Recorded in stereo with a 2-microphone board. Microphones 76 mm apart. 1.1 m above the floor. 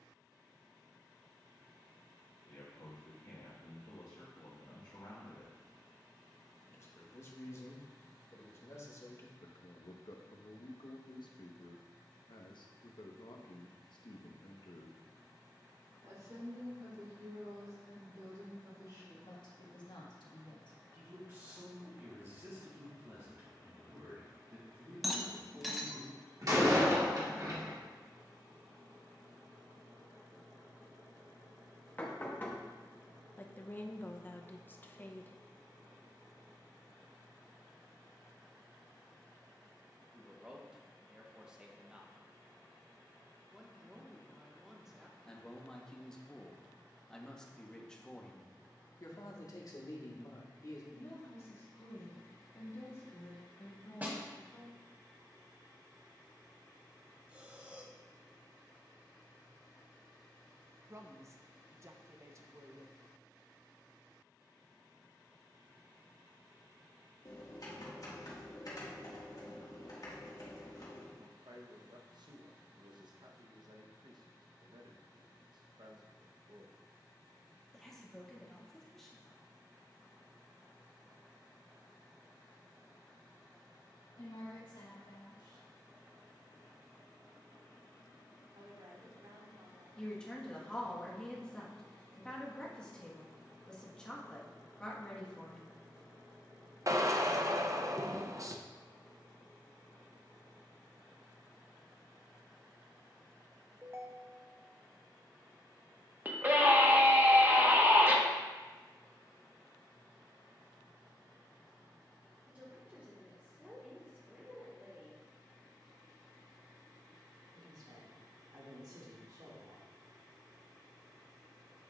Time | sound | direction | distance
2.5 | a man speaking | 60° left (ahead or behind) | 1.6 m
6.7 | a man speaking | 35° left (ahead or behind) | 1.2 m
9.4 | a man speaking | 75° left (ahead or behind) | 1.0 m
16.0 | a woman speaking | 55° right (ahead or behind) | 3 m
19.2 | a woman speaking | 70° left (ahead or behind) | 1.6 m
20.9 | a man speaking | 35° right (ahead or behind) | 1.6 m
25.0 | a rattle | centre (ahead or behind) | 1.0 m
26.4 | a door slam | 50° right (ahead or behind) | 1.6 m
32.0 | knocking | 25° left (ahead or behind) | 1.3 m
33.4 | a woman speaking | 25° left (ahead or behind) | 0.6 m
40.1 | a man speaking | 10° right (ahead or behind) | 1.1 m
43.5 | a woman speaking | 5° right (ahead or behind) | 1.4 m
45.2 | a man speaking | 10° left (ahead or behind) | 1.0 m
49.0 | a man speaking | 50° left (ahead or behind) | 1.3 m
50.9 | a woman speaking | 35° left (ahead or behind) | 2.5 m
54.0 | a snare drum | 25° right (ahead or behind) | 1.5 m
57.3 | breathing | 15° right (ahead or behind) | 0.9 m
60.9 | a woman speaking | 40° right (ahead or behind) | 0.8 m
67.2 | typing on a keyboard | 50° left (ahead or behind) | 1.7 m
71.2 | a man speaking | 70° right (ahead or behind) | 0.9 m
77.7 | a woman speaking | 5° left (ahead or behind) | 1.7 m
84.2 | a woman speaking | 80° left | 2 m
88.5 | a woman speaking | 75° right (ahead or behind) | 2 m
90.0 | a woman speaking | 10° left (ahead or behind) | 1.4 m
96.9 | a drill | 45° right (ahead or behind) | 0.5 m
103.8 | a ringtone | 35° right (ahead or behind) | 0.7 m
106.2 | a scream | 25° right (ahead or behind) | 1.2 m
112.5 | a woman speaking | 20° right (ahead or behind) | 1.8 m
117.5 | a man speaking | 60° right (ahead or behind) | 2 m